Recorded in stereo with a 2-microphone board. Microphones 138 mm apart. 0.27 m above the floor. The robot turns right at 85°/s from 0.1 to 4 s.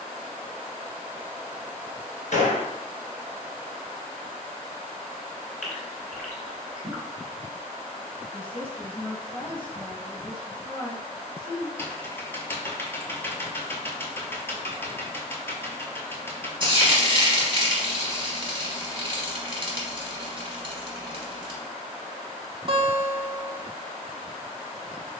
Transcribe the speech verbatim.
Resistors not satisfied with this reply.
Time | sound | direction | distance
2.3 | a gunshot | 60° left | 1.3 m
5.6 | a gasp | centre (ahead or behind) | 2 m
8.3 | a woman speaking | 35° left (ahead or behind) | 1.7 m
11.8 | typing on a keyboard | 15° left (ahead or behind) | 0.8 m
16.6 | frying | 40° right (ahead or behind) | 1.4 m
22.7 | a guitar | 40° right (ahead or behind) | 0.9 m